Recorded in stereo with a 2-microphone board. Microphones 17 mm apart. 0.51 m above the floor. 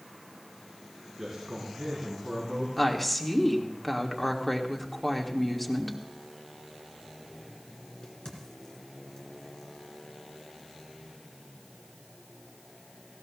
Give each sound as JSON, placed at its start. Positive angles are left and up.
{"t": 1.2, "sound": "a man speaking", "side_deg": -25, "distance_m": 4.0}
{"t": 2.8, "sound": "a woman speaking", "side_deg": 5, "distance_m": 1.5}
{"t": 8.0, "sound": "a crack", "side_deg": 80, "distance_m": 2.5}